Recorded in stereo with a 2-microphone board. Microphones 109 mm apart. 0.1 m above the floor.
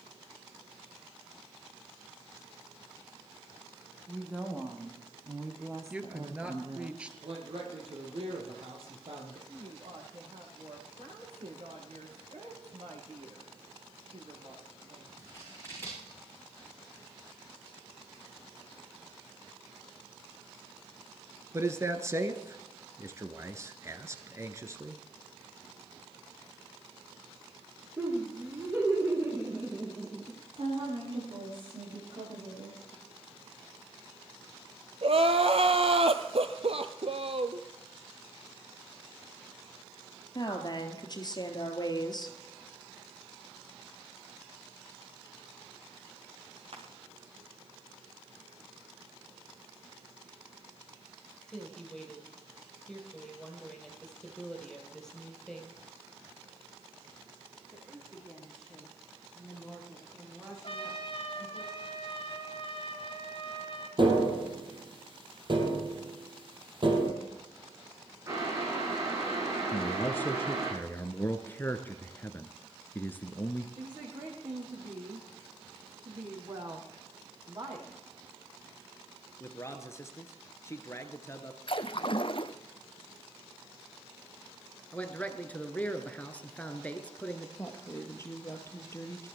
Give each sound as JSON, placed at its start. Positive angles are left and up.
{"t": 4.1, "sound": "a woman speaking", "side_deg": -15, "distance_m": 3.5}
{"t": 5.9, "sound": "a woman speaking", "side_deg": -10, "distance_m": 1.7}
{"t": 7.2, "sound": "a man speaking", "side_deg": -65, "distance_m": 3.5}
{"t": 9.5, "sound": "a woman speaking", "side_deg": -80, "distance_m": 9.0}
{"t": 15.2, "sound": "scissors", "side_deg": 25, "distance_m": 8.0}
{"t": 21.5, "sound": "a man speaking", "side_deg": -25, "distance_m": 1.3}
{"t": 28.0, "sound": "laughter", "side_deg": -20, "distance_m": 3.5}
{"t": 30.5, "sound": "a woman speaking", "side_deg": -55, "distance_m": 7.0}
{"t": 35.0, "sound": "crying", "side_deg": -65, "distance_m": 1.0}
{"t": 40.4, "sound": "a woman speaking", "side_deg": 40, "distance_m": 2.0}
{"t": 46.7, "sound": "crushing", "side_deg": -65, "distance_m": 5.0}
{"t": 51.5, "sound": "a woman speaking", "side_deg": 5, "distance_m": 3.0}
{"t": 57.7, "sound": "a woman speaking", "side_deg": 0, "distance_m": 7.5}
{"t": 60.6, "sound": "a trumpet", "side_deg": 50, "distance_m": 4.0}
{"t": 64.0, "sound": "tapping", "side_deg": -50, "distance_m": 3.5}
{"t": 68.3, "sound": "boiling", "side_deg": -30, "distance_m": 7.5}
{"t": 69.7, "sound": "a man speaking", "side_deg": 20, "distance_m": 1.1}
{"t": 73.8, "sound": "a woman speaking", "side_deg": -45, "distance_m": 5.5}
{"t": 79.4, "sound": "a man speaking", "side_deg": 25, "distance_m": 1.6}
{"t": 81.7, "sound": "a splash", "side_deg": 55, "distance_m": 0.8}
{"t": 84.9, "sound": "a man speaking", "side_deg": 15, "distance_m": 1.5}
{"t": 87.6, "sound": "a woman speaking", "side_deg": 25, "distance_m": 1.8}